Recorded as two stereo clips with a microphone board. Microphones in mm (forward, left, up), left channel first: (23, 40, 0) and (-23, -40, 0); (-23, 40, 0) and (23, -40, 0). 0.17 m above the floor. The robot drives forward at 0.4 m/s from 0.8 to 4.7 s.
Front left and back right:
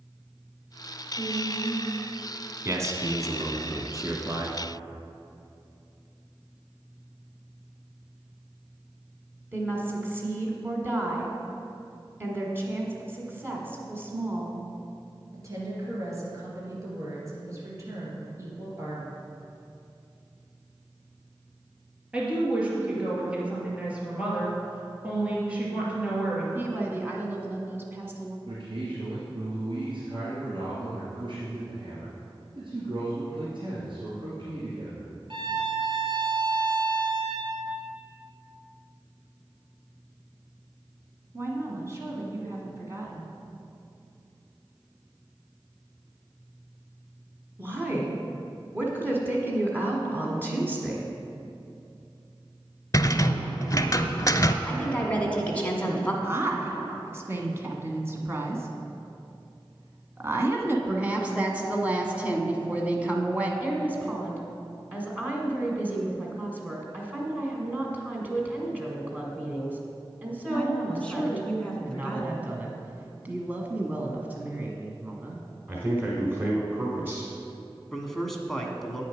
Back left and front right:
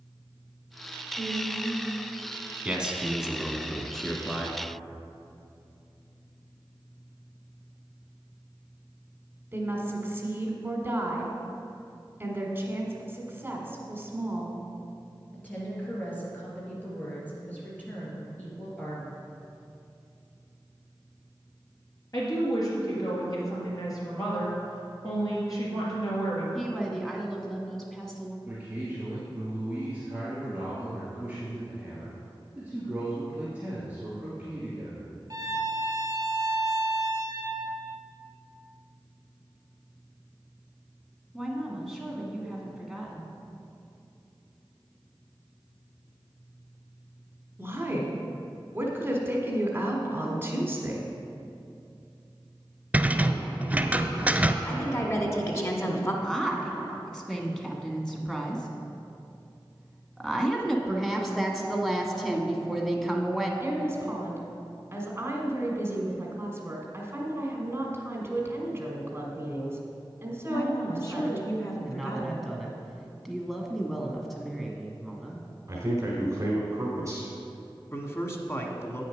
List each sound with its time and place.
1.1 s a woman speaking: 5° right, 2.5 m
2.6 s a man speaking: 130° right, 1.1 m; by 4.6 s 155° right, 1.6 m
9.5 s a woman speaking: 100° right, 1.7 m
15.3 s a woman speaking: 170° right, 3 m
22.1 s a woman speaking: 160° left, 3 m
26.6 s a woman speaking: 160° right, 1.3 m
28.5 s a man speaking: 130° right, 2.5 m
35.3 s a violin: 105° right, 1.0 m
41.3 s a woman speaking: 150° right, 1.8 m
47.6 s a woman speaking: 90° right, 1.2 m
52.9 s a rattle: 10° left, 0.5 m
54.6 s a woman speaking: 120° left, 1.2 m
56.2 s a woman speaking: 160° right, 1.2 m
60.9 s a woman speaking: 150° right, 1.0 m
63.6 s a woman speaking: 75° right, 1.6 m
70.5 s a woman speaking: 135° left, 1.4 m
71.8 s a man speaking: 150° right, 1.0 m
75.7 s a man speaking: 70° right, 1.3 m
77.9 s a man speaking: 145° left, 1.1 m